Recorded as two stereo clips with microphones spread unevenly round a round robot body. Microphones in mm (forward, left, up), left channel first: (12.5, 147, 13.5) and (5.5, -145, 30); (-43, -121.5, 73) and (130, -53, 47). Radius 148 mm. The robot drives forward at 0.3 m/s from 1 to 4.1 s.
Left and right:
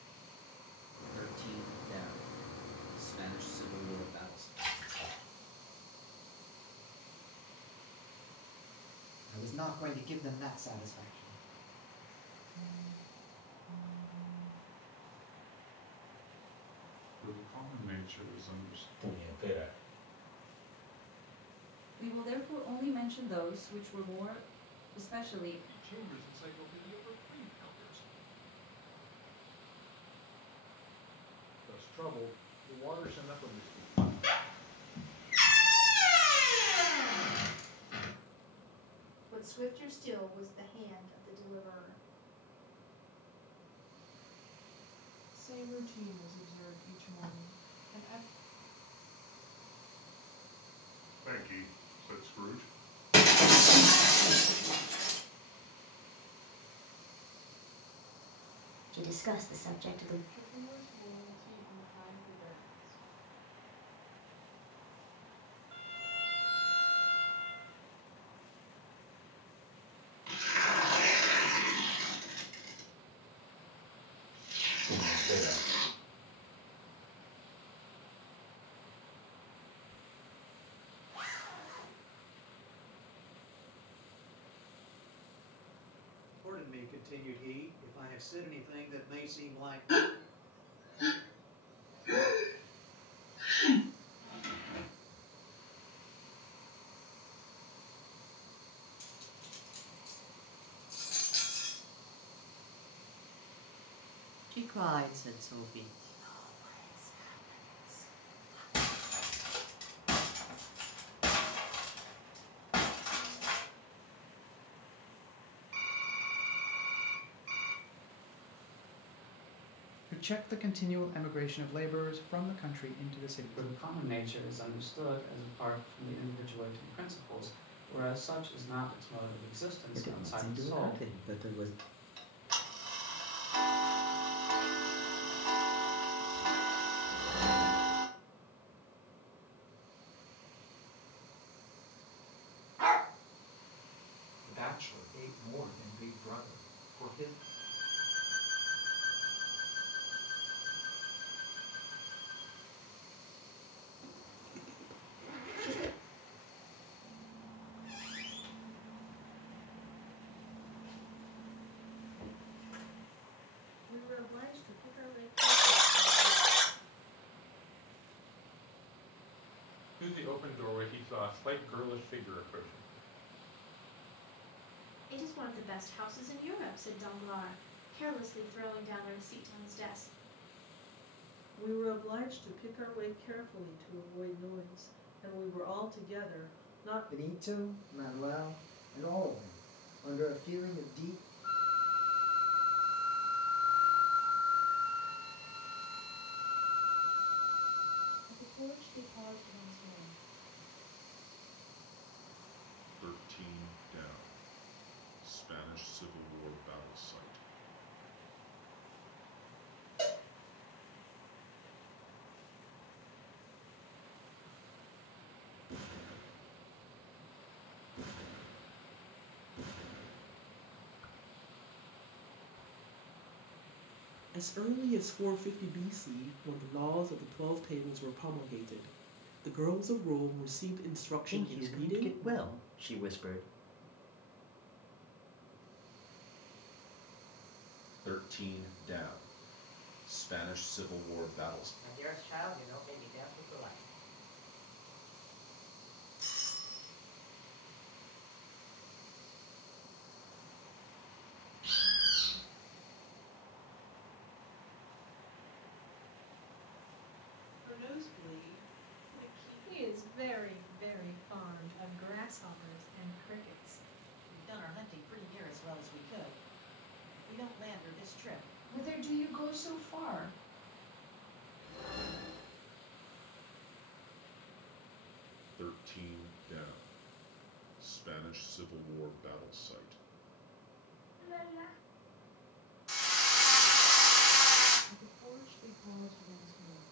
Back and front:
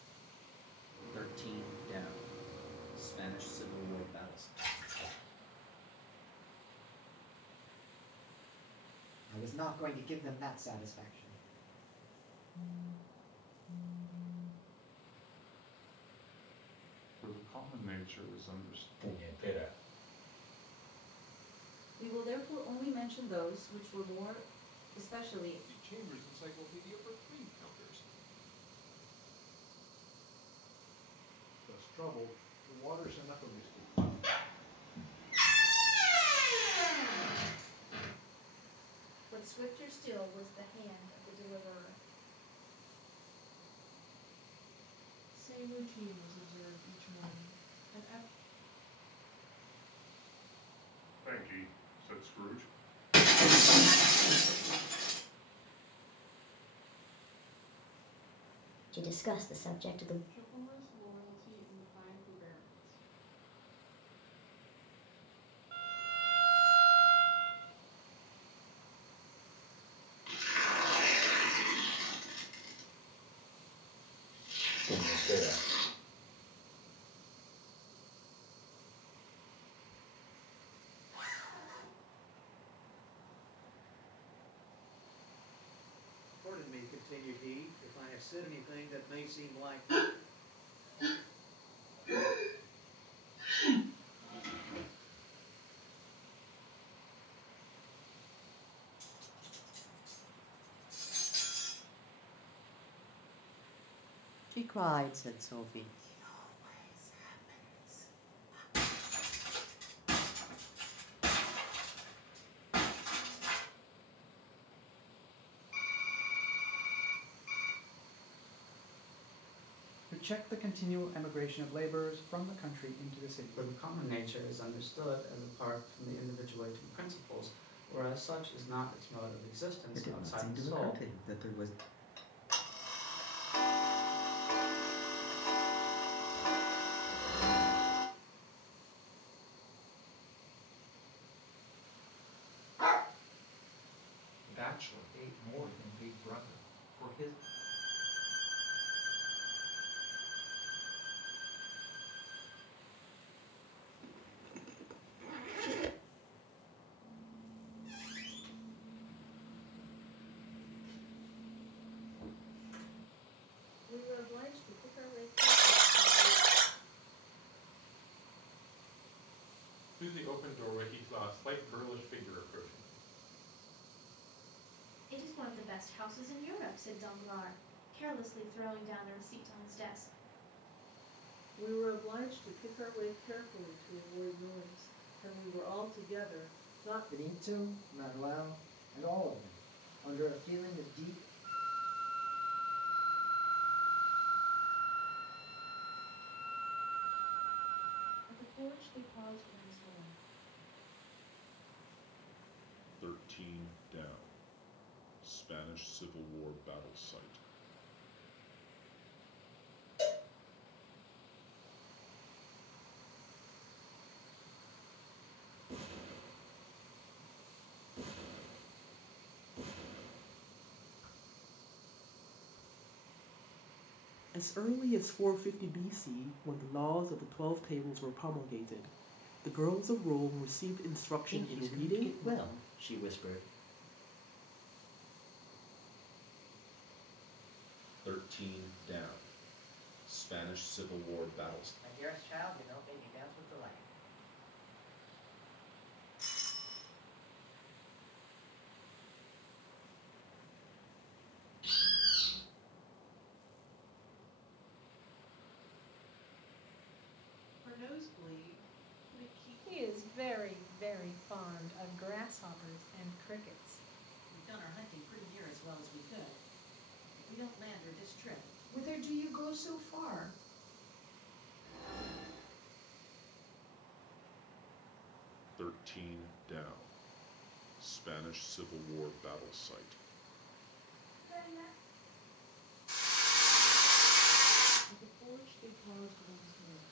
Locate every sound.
1.1 s a man speaking: 45° right, 1.1 m; by 4.5 s 135° right, 1.1 m
4.6 s a splash: straight behind, 2 m
9.3 s a man speaking: 145° left, 2 m
12.5 s a phone buzzing: 80° right, 1.1 m
17.2 s a man speaking: 70° right, 1.0 m
19.0 s a man speaking: 165° right, 1.9 m
22.0 s a woman speaking: 175° right, 1.7 m
25.7 s a man speaking: 110° right, 1.0 m
31.7 s a man speaking: straight behind, 0.7 m
33.0 s a squeak: 135° left, 0.6 m
39.3 s a woman speaking: 160° left, 1.9 m
45.3 s a woman speaking: 155° left, 1.4 m
47.2 s tape being pulled: 170° left, 1.2 m
51.2 s a man speaking: 155° right, 1.7 m
53.1 s breaking glass: 165° right, 1.4 m
58.9 s a woman speaking: 90° right, 1.0 m
60.3 s a woman speaking: 170° right, 1.4 m
65.7 s a violin: 10° right, 0.6 m
70.3 s tearing paper: 150° right, 1.4 m
74.9 s a man speaking: 95° right, 0.9 m
79.9 s a zipper: straight behind, 2 m
86.4 s a man speaking: 150° right, 1.4 m
89.9 s a gasp: 140° left, 0.9 m
94.2 s a drawer: 150° left, 1.3 m
99.0 s cutlery clinking: 145° left, 1.0 m
104.5 s a man speaking: 80° right, 0.5 m
106.0 s whispering: 140° right, 1.5 m
108.7 s breaking glass: 165° left, 1.3 m
115.7 s typing on a keyboard: 130° right, 0.7 m
120.1 s a man speaking: 115° left, 0.5 m
123.6 s a man speaking: 175° left, 1.8 m
129.9 s a man speaking: 160° right, 0.6 m
131.8 s ticking: 85° right, 0.8 m
137.1 s a whoosh: 175° right, 2 m
142.8 s a dog barking: 95° right, 0.6 m
144.5 s a woman speaking: 160° left, 1.8 m
147.4 s a violin: 140° right, 1.4 m
154.0 s a zipper: 30° right, 0.5 m
157.0 s a squeak: 170° right, 1.7 m
163.9 s a woman speaking: 105° right, 1.5 m
165.4 s a buzzer: straight ahead, 0.5 m
170.0 s a man speaking: 165° right, 1.2 m
175.1 s a woman speaking: 140° left, 1.5 m
181.6 s a woman speaking: 135° left, 1.0 m
187.1 s a man speaking: 145° left, 1.4 m
191.4 s a flute: 100° left, 0.6 m
198.3 s a woman speaking: 115° right, 1.4 m
203.0 s a man speaking: 105° right, 0.6 m
210.0 s a cowbell: 170° left, 2 m
215.7 s an explosion: 40° right, 0.6 m
221.0 s a whoosh: 145° left, 0.6 m
224.3 s a woman speaking: 75° right, 0.6 m
231.3 s a man speaking: straight behind, 0.6 m
238.1 s a man speaking: 150° left, 0.9 m
241.8 s a man speaking: 155° left, 1.8 m
246.2 s a doorbell: 170° right, 1.9 m
251.6 s a bird: 100° right, 1.0 m
257.6 s a woman speaking: 165° right, 2 m
259.7 s a woman speaking: 55° right, 0.8 m
264.3 s a man speaking: 175° right, 1.2 m
268.7 s a woman speaking: 170° left, 2 m
271.6 s a whoosh: 120° left, 0.8 m
275.6 s a man speaking: 55° right, 0.6 m
281.2 s a child speaking: 100° left, 0.5 m
282.9 s a drill: 175° left, 1.3 m
284.9 s a woman speaking: 125° right, 1.4 m